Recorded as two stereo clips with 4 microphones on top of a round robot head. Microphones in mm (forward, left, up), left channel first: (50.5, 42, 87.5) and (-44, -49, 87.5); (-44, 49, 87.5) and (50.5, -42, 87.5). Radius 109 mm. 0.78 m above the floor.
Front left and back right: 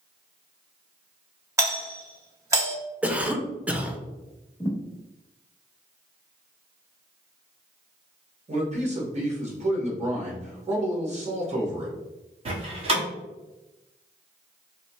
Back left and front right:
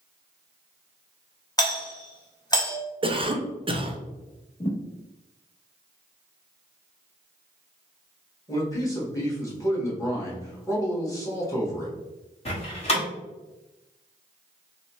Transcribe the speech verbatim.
When a piece of beef is put in the brine, rub a little salt over it.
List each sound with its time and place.
1.6 s a doorbell: 175° left, 1.4 m
3.0 s a cough: 60° right, 0.7 m
4.6 s a thud: 110° left, 0.6 m
8.5 s a man speaking: 160° right, 1.6 m
12.4 s a door slam: straight behind, 1.2 m